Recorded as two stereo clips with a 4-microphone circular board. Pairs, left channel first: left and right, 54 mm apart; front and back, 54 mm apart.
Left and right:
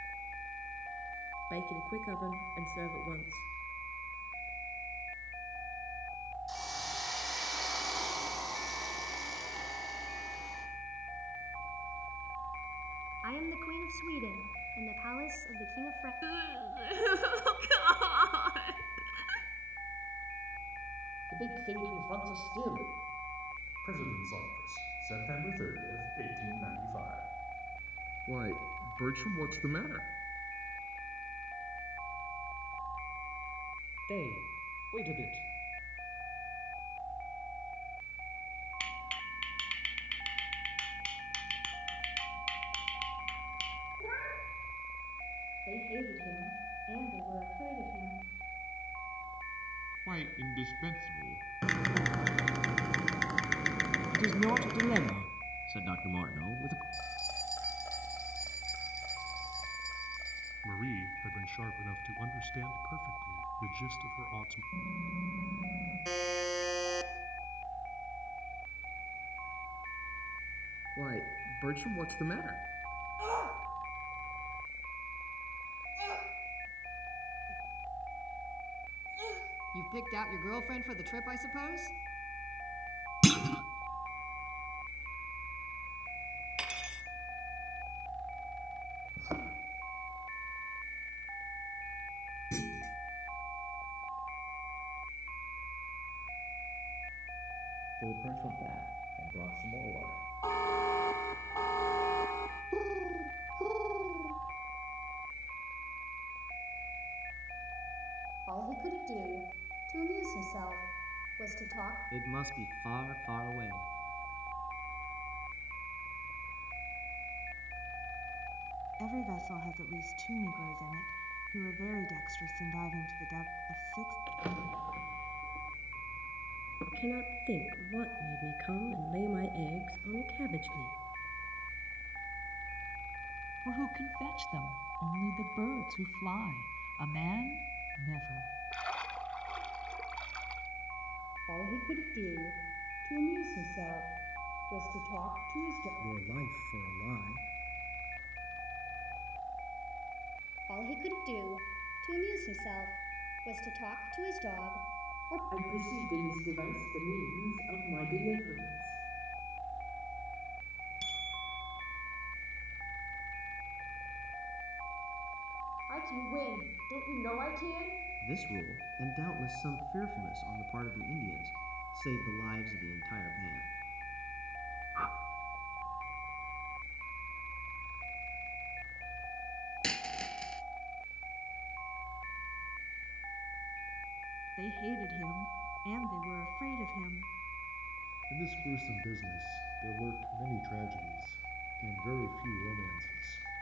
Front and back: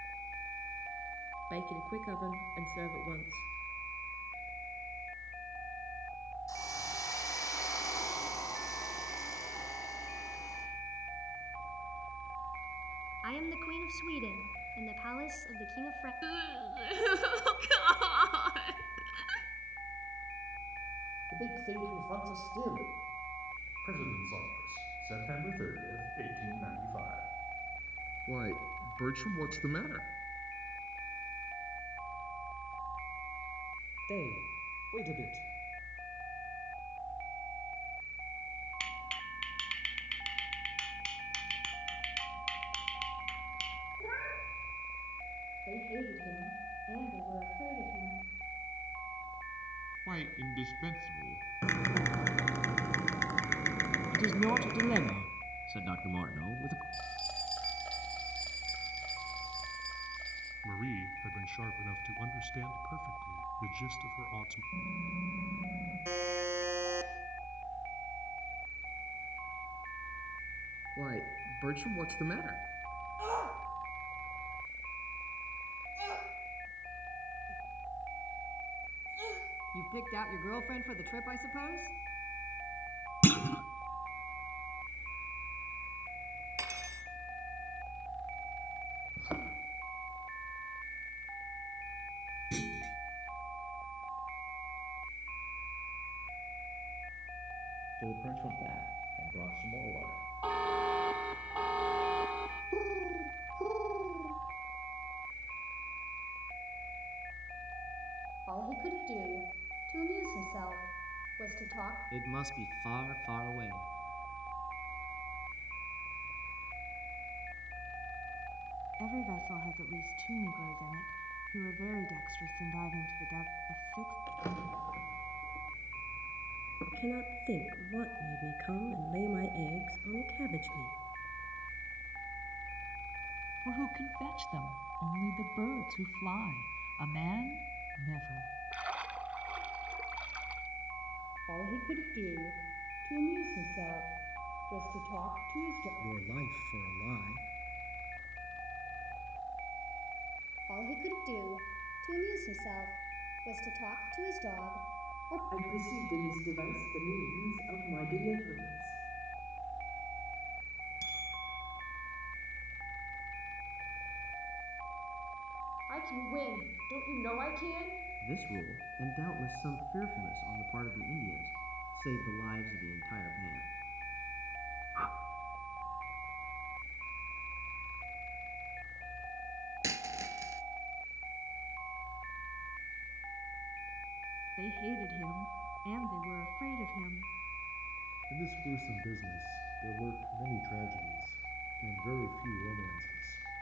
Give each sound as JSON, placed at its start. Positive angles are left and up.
{"t": 1.5, "sound": "a woman speaking", "azimuth_deg": 130, "distance_m": 2.5}
{"t": 6.5, "sound": "a hiss", "azimuth_deg": 0, "distance_m": 7.0}
{"t": 13.2, "sound": "a woman speaking", "azimuth_deg": -85, "distance_m": 2.0}
{"t": 16.2, "sound": "crying", "azimuth_deg": -110, "distance_m": 1.5}
{"t": 21.3, "sound": "a man speaking", "azimuth_deg": -165, "distance_m": 7.5}
{"t": 23.8, "sound": "a man speaking", "azimuth_deg": 120, "distance_m": 9.5}
{"t": 28.3, "sound": "a man speaking", "azimuth_deg": -60, "distance_m": 1.6}
{"t": 34.1, "sound": "a man speaking", "azimuth_deg": 30, "distance_m": 3.5}
{"t": 38.8, "sound": "a clap", "azimuth_deg": 50, "distance_m": 1.4}
{"t": 44.0, "sound": "a cat meowing", "azimuth_deg": 50, "distance_m": 5.5}
{"t": 45.7, "sound": "a woman speaking", "azimuth_deg": 25, "distance_m": 6.5}
{"t": 50.1, "sound": "a man speaking", "azimuth_deg": -125, "distance_m": 1.7}
{"t": 51.6, "sound": "typing on a keyboard", "azimuth_deg": 5, "distance_m": 1.7}
{"t": 54.1, "sound": "a man speaking", "azimuth_deg": -135, "distance_m": 1.3}
{"t": 56.9, "sound": "keys jangling", "azimuth_deg": 70, "distance_m": 4.0}
{"t": 60.6, "sound": "a man speaking", "azimuth_deg": 125, "distance_m": 1.3}
{"t": 64.7, "sound": "typing on a keyboard", "azimuth_deg": 70, "distance_m": 9.0}
{"t": 66.0, "sound": "a buzzer", "azimuth_deg": 175, "distance_m": 2.0}
{"t": 71.0, "sound": "a man speaking", "azimuth_deg": 130, "distance_m": 2.0}
{"t": 73.2, "sound": "a shout", "azimuth_deg": -135, "distance_m": 4.0}
{"t": 79.7, "sound": "a woman speaking", "azimuth_deg": -5, "distance_m": 2.0}
{"t": 83.2, "sound": "a clunk", "azimuth_deg": -5, "distance_m": 0.8}
{"t": 86.6, "sound": "cutlery clinking", "azimuth_deg": -165, "distance_m": 2.5}
{"t": 89.2, "sound": "a thud", "azimuth_deg": -115, "distance_m": 3.5}
{"t": 92.5, "sound": "a clunk", "azimuth_deg": 90, "distance_m": 0.6}
{"t": 98.0, "sound": "a man speaking", "azimuth_deg": -110, "distance_m": 4.0}
{"t": 100.4, "sound": "a buzzer", "azimuth_deg": 115, "distance_m": 2.0}
{"t": 102.7, "sound": "a bird", "azimuth_deg": 0, "distance_m": 1.1}
{"t": 108.5, "sound": "a woman speaking", "azimuth_deg": -115, "distance_m": 6.0}
{"t": 112.1, "sound": "a man speaking", "azimuth_deg": -105, "distance_m": 1.4}
{"t": 119.0, "sound": "a woman speaking", "azimuth_deg": 165, "distance_m": 1.1}
{"t": 124.3, "sound": "a drawer", "azimuth_deg": -25, "distance_m": 5.5}
{"t": 127.0, "sound": "a woman speaking", "azimuth_deg": -145, "distance_m": 2.5}
{"t": 133.7, "sound": "a woman speaking", "azimuth_deg": -145, "distance_m": 1.0}
{"t": 138.7, "sound": "a splash", "azimuth_deg": 140, "distance_m": 0.7}
{"t": 141.5, "sound": "a woman speaking", "azimuth_deg": 130, "distance_m": 3.5}
{"t": 146.0, "sound": "a man speaking", "azimuth_deg": -85, "distance_m": 2.0}
{"t": 150.7, "sound": "a woman speaking", "azimuth_deg": 165, "distance_m": 3.5}
{"t": 155.5, "sound": "a woman speaking", "azimuth_deg": -40, "distance_m": 8.0}
{"t": 161.0, "sound": "a bell", "azimuth_deg": 10, "distance_m": 4.5}
{"t": 165.9, "sound": "a woman speaking", "azimuth_deg": 105, "distance_m": 7.5}
{"t": 168.2, "sound": "a man speaking", "azimuth_deg": 15, "distance_m": 1.9}
{"t": 174.9, "sound": "a whoosh", "azimuth_deg": -140, "distance_m": 1.4}
{"t": 179.8, "sound": "a dropped coin", "azimuth_deg": 165, "distance_m": 0.6}
{"t": 184.6, "sound": "a woman speaking", "azimuth_deg": -165, "distance_m": 1.1}
{"t": 188.3, "sound": "a man speaking", "azimuth_deg": -15, "distance_m": 3.0}